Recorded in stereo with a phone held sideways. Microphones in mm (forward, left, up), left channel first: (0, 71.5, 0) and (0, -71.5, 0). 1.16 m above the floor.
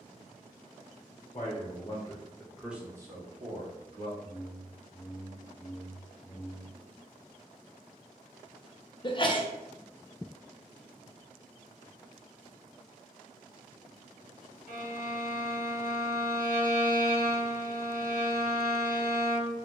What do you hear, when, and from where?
1.3 s a man speaking: 55° left (ahead or behind), 1.0 m; by 4.1 s 55° right (ahead or behind), 1.2 m
4.2 s a whoosh: 10° left (ahead or behind), 0.5 m
9.0 s a sneeze: 35° left (ahead or behind), 0.6 m
14.7 s a violin: 65° left (ahead or behind), 1.9 m